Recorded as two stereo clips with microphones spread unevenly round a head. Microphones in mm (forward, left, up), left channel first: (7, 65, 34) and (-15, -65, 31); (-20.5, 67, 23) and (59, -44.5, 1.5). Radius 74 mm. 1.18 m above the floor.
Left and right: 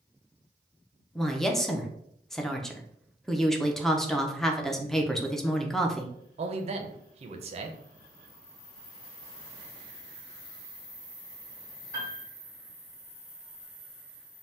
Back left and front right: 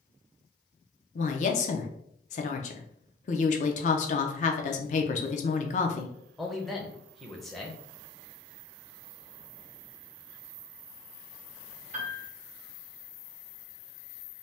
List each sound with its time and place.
1.1 s a woman speaking: 170° left, 0.5 m
6.4 s a man speaking: 145° right, 0.5 m
11.9 s a piano: 45° right, 1.0 m